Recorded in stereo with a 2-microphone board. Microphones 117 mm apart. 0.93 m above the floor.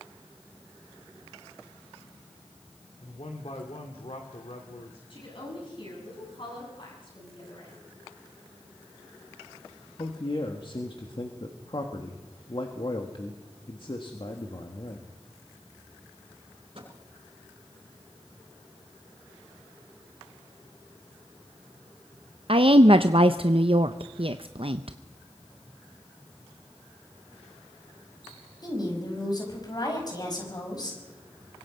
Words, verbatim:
And one by one drop the revelers. She could only hear little hollow clacks from the other end. Pothier seems to think that property, like royalty, exists by divine right. I ain't much wise to New York, he explained. He knew the rules of propriety, I suppose.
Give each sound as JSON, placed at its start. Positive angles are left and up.
{"t": 3.0, "sound": "a man speaking", "side_deg": 60, "distance_m": 2.5}
{"t": 5.1, "sound": "a woman speaking", "side_deg": 45, "distance_m": 8.0}
{"t": 10.0, "sound": "a man speaking", "side_deg": 45, "distance_m": 1.7}
{"t": 16.8, "sound": "a microwave", "side_deg": -50, "distance_m": 7.5}
{"t": 22.5, "sound": "a woman speaking", "side_deg": -50, "distance_m": 0.6}
{"t": 28.6, "sound": "a woman speaking", "side_deg": 35, "distance_m": 5.0}